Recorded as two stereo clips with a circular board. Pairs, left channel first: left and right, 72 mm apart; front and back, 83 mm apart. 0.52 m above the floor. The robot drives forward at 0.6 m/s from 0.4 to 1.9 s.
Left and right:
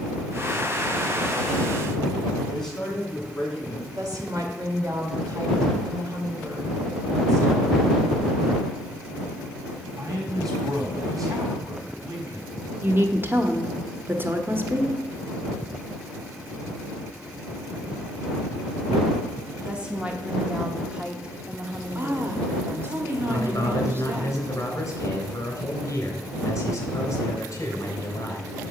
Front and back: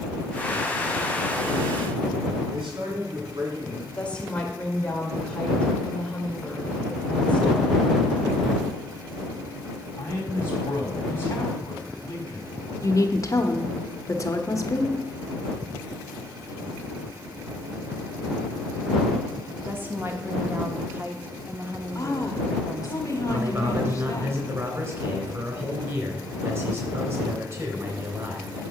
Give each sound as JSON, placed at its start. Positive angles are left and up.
{"t": 2.5, "sound": "a man speaking", "azimuth_deg": 170, "distance_m": 4.0}
{"t": 3.9, "sound": "a woman speaking", "azimuth_deg": -75, "distance_m": 2.0}
{"t": 10.0, "sound": "a man speaking", "azimuth_deg": -60, "distance_m": 3.5}
{"t": 12.8, "sound": "a woman speaking", "azimuth_deg": -40, "distance_m": 1.1}
{"t": 19.6, "sound": "a woman speaking", "azimuth_deg": -145, "distance_m": 0.9}
{"t": 21.9, "sound": "a woman speaking", "azimuth_deg": -40, "distance_m": 1.2}
{"t": 23.3, "sound": "a man speaking", "azimuth_deg": 130, "distance_m": 2.5}